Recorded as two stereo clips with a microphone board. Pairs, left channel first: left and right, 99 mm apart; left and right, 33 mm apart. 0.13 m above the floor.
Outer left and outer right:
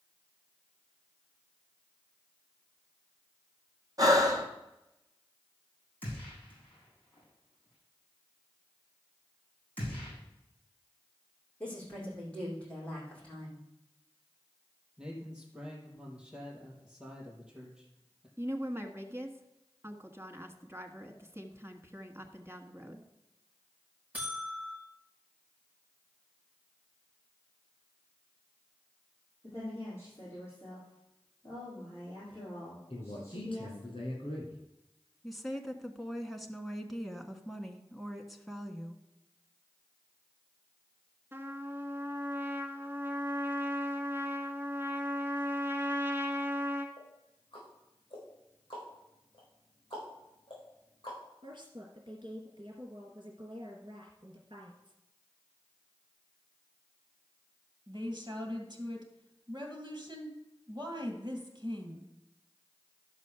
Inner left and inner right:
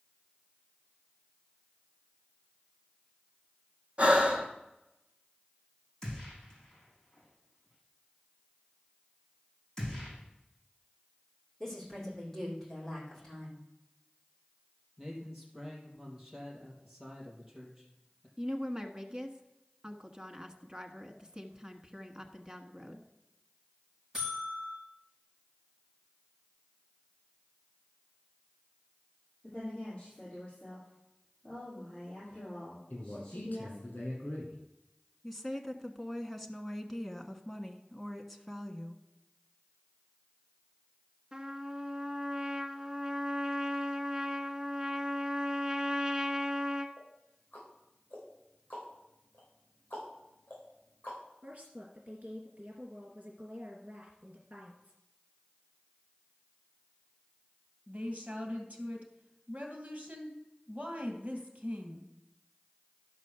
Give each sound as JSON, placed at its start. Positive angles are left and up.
{"t": 4.0, "sound": "breathing", "side_deg": -40, "distance_m": 1.8}
{"t": 6.0, "sound": "a gunshot", "side_deg": 15, "distance_m": 6.5}
{"t": 11.6, "sound": "a woman speaking", "side_deg": 10, "distance_m": 5.5}
{"t": 15.0, "sound": "a man speaking", "side_deg": -10, "distance_m": 4.0}
{"t": 18.4, "sound": "a woman speaking", "side_deg": -25, "distance_m": 1.1}
{"t": 24.1, "sound": "a buzzer", "side_deg": -15, "distance_m": 4.0}
{"t": 29.4, "sound": "a woman speaking", "side_deg": 25, "distance_m": 7.5}
{"t": 32.9, "sound": "a man speaking", "side_deg": 60, "distance_m": 5.0}
{"t": 35.2, "sound": "a woman speaking", "side_deg": 0, "distance_m": 1.1}
{"t": 41.3, "sound": "a trumpet", "side_deg": -25, "distance_m": 1.3}
{"t": 47.0, "sound": "ticking", "side_deg": 45, "distance_m": 7.0}
{"t": 51.4, "sound": "a woman speaking", "side_deg": -45, "distance_m": 3.0}
{"t": 57.9, "sound": "a woman speaking", "side_deg": -45, "distance_m": 2.5}